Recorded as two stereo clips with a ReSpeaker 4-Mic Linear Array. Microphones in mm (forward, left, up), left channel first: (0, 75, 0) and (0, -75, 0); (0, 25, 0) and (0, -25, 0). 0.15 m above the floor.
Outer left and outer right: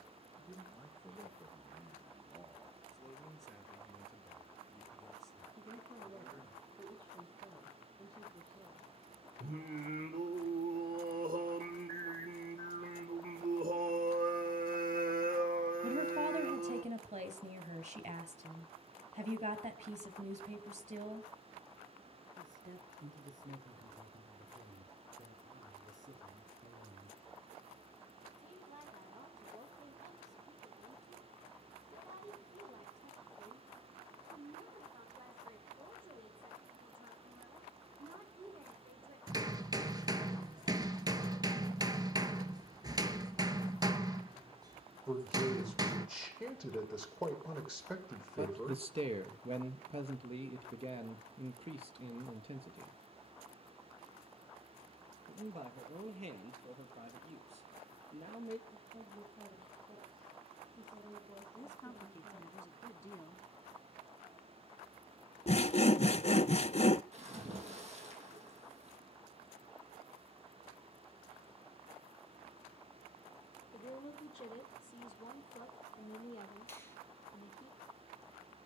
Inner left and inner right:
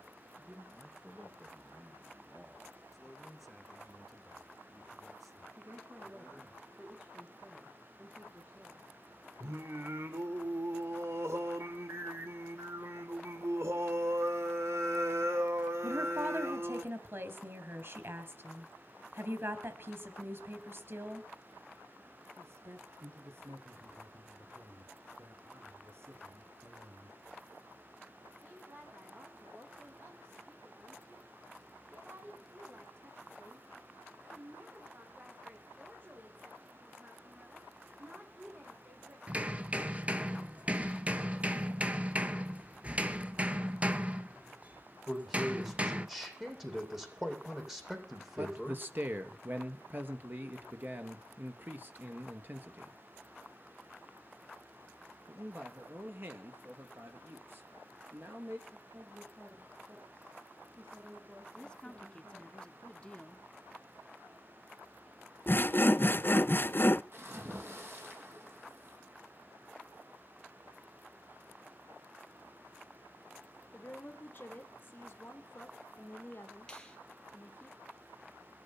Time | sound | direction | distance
0.4 | a man speaking | 20° right (ahead or behind) | 9 m
2.9 | a man speaking | centre (ahead or behind) | 2.5 m
5.6 | a woman speaking | 30° right (ahead or behind) | 9.5 m
9.4 | singing | 75° right (ahead or behind) | 2.5 m
15.8 | a woman speaking | 55° right (ahead or behind) | 3 m
22.4 | a man speaking | 65° right (ahead or behind) | 6.5 m
28.4 | a woman speaking | 50° right (ahead or behind) | 8 m
34.2 | a woman speaking | 35° right (ahead or behind) | 9.5 m
39.3 | hammering | 25° right (ahead or behind) | 1.2 m
45.1 | a man speaking | 5° right (ahead or behind) | 8.5 m
48.4 | a man speaking | 40° right (ahead or behind) | 2.5 m
55.3 | a man speaking | 50° right (ahead or behind) | 2.5 m
58.7 | a woman speaking | 35° right (ahead or behind) | 9.5 m
61.5 | a woman speaking | 15° left (ahead or behind) | 1.1 m
65.5 | sawing | 45° left (ahead or behind) | 0.5 m
67.1 | a splash | 50° right (ahead or behind) | 5.5 m
73.7 | a woman speaking | 40° left (ahead or behind) | 2 m
76.7 | a finger snap | 15° left (ahead or behind) | 2.5 m